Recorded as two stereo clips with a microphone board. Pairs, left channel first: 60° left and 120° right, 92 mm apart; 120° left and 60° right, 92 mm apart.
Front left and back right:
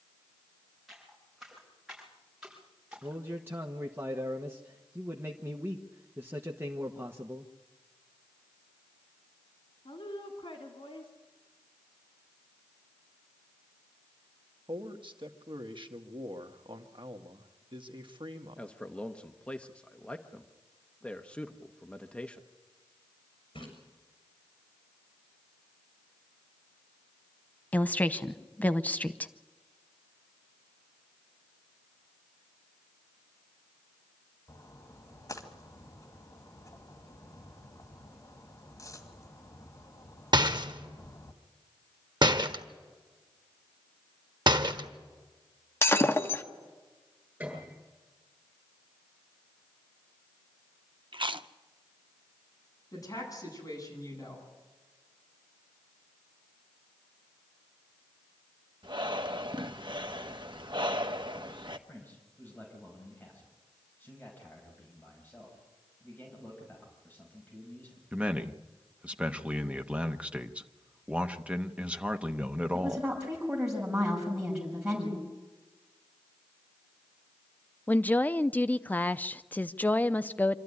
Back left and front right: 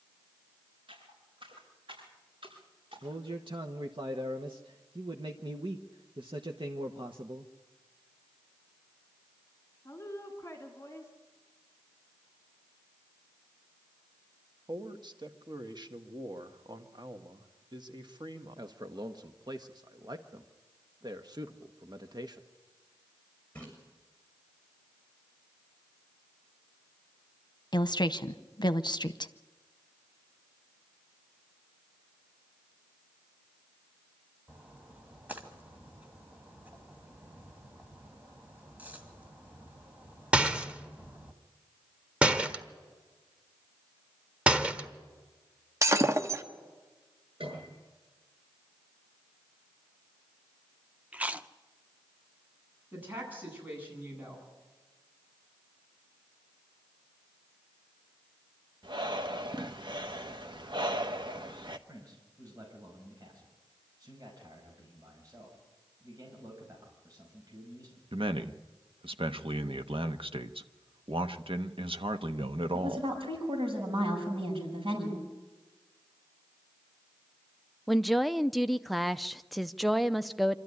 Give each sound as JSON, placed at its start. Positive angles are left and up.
{"t": 0.9, "sound": "footsteps", "azimuth_deg": -35, "distance_m": 7.5}
{"t": 3.0, "sound": "a man speaking", "azimuth_deg": -60, "distance_m": 1.2}
{"t": 9.8, "sound": "a woman speaking", "azimuth_deg": 60, "distance_m": 3.0}
{"t": 14.7, "sound": "a man speaking", "azimuth_deg": -95, "distance_m": 1.6}
{"t": 18.6, "sound": "a man speaking", "azimuth_deg": -20, "distance_m": 1.0}
{"t": 23.6, "sound": "a splash", "azimuth_deg": 45, "distance_m": 7.5}
{"t": 27.7, "sound": "a woman speaking", "azimuth_deg": 125, "distance_m": 0.8}
{"t": 34.5, "sound": "a splash", "azimuth_deg": 10, "distance_m": 2.0}
{"t": 40.3, "sound": "a rattle", "azimuth_deg": -135, "distance_m": 1.2}
{"t": 45.8, "sound": "breaking glass", "azimuth_deg": -5, "distance_m": 1.1}
{"t": 47.4, "sound": "a piano", "azimuth_deg": -50, "distance_m": 8.0}
{"t": 51.1, "sound": "chewing", "azimuth_deg": -130, "distance_m": 0.8}
{"t": 52.9, "sound": "a woman speaking", "azimuth_deg": 10, "distance_m": 9.5}
{"t": 58.8, "sound": "breathing", "azimuth_deg": -90, "distance_m": 1.2}
{"t": 61.9, "sound": "a man speaking", "azimuth_deg": -10, "distance_m": 5.5}
{"t": 68.1, "sound": "a man speaking", "azimuth_deg": -45, "distance_m": 1.1}
{"t": 72.7, "sound": "a woman speaking", "azimuth_deg": -40, "distance_m": 6.0}
{"t": 77.9, "sound": "a woman speaking", "azimuth_deg": 30, "distance_m": 0.5}